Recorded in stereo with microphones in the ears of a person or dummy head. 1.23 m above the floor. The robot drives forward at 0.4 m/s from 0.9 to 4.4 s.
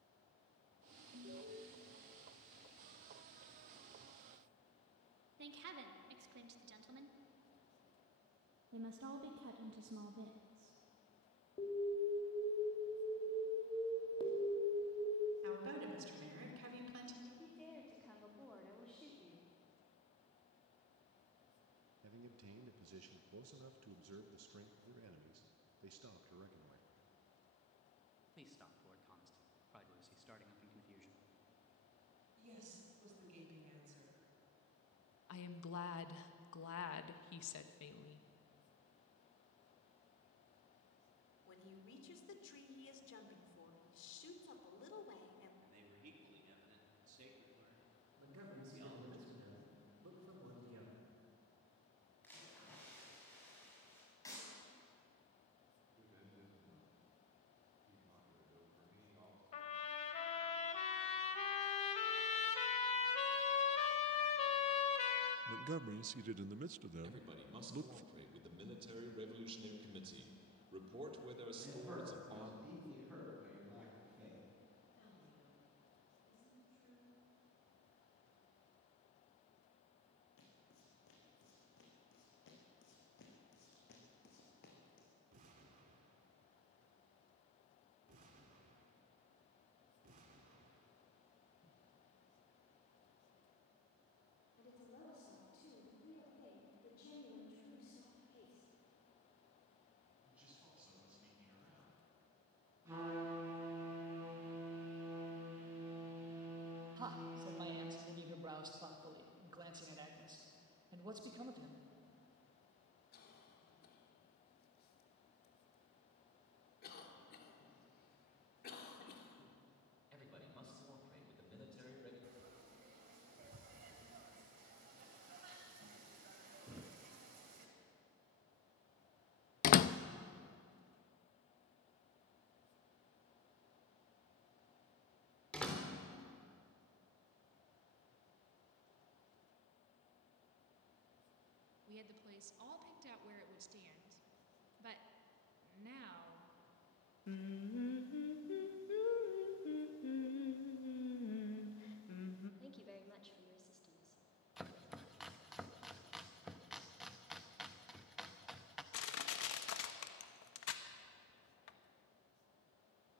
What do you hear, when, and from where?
1.1 s an alarm: 60° right (ahead or behind), 1.8 m
5.4 s a woman speaking: 60° right (ahead or behind), 2.5 m
8.7 s a woman speaking: 65° right (ahead or behind), 1.2 m
11.6 s an alarm: 25° left (ahead or behind), 2.5 m
15.4 s a woman speaking: 75° right (ahead or behind), 4.5 m
17.2 s a woman speaking: centre (ahead or behind), 2.5 m
22.0 s a man speaking: 85° right, 1.0 m
28.4 s a man speaking: centre (ahead or behind), 1.8 m
32.4 s a woman speaking: 40° right (ahead or behind), 7 m
35.3 s a woman speaking: 70° left (ahead or behind), 1.2 m
41.5 s a woman speaking: 65° left (ahead or behind), 3 m
45.6 s a man speaking: 40° right (ahead or behind), 3 m
48.2 s a man speaking: 85° right, 4 m
52.2 s a splash: 5° left (ahead or behind), 7 m
54.2 s a clap: 15° left (ahead or behind), 6 m
55.9 s a man speaking: 20° right (ahead or behind), 4 m
59.5 s a trumpet: 30° left (ahead or behind), 1.4 m
65.5 s a man speaking: 45° right (ahead or behind), 0.5 m
67.0 s a man speaking: 35° right (ahead or behind), 3 m
71.6 s a man speaking: 10° right (ahead or behind), 9.5 m
74.9 s a woman speaking: 60° left (ahead or behind), 7 m
80.4 s footsteps: 70° left (ahead or behind), 5.5 m; by 85.1 s 45° left (ahead or behind), 4.5 m
85.3 s an explosion: 45° right (ahead or behind), 1.9 m
91.6 s footsteps: 20° left (ahead or behind), 7 m
94.6 s a woman speaking: 45° left (ahead or behind), 4 m
100.2 s a man speaking: 10° right (ahead or behind), 9 m
102.8 s a trumpet: 20° right (ahead or behind), 8.5 m
107.0 s a man speaking: 25° right (ahead or behind), 2.5 m
113.1 s a cough: 45° left (ahead or behind), 3 m
120.1 s a man speaking: centre (ahead or behind), 5.5 m
122.2 s frying: 50° right (ahead or behind), 3 m
126.7 s a thud: 20° right (ahead or behind), 1.7 m
129.6 s a door slam: 40° left (ahead or behind), 0.6 m
135.5 s a door slam: centre (ahead or behind), 3.5 m
141.9 s a woman speaking: 60° right (ahead or behind), 1.7 m
147.3 s singing: 85° left, 1.3 m
152.6 s a woman speaking: centre (ahead or behind), 2.5 m
154.6 s chopping: 5° right (ahead or behind), 1.0 m
158.9 s crushing: 70° left (ahead or behind), 1.2 m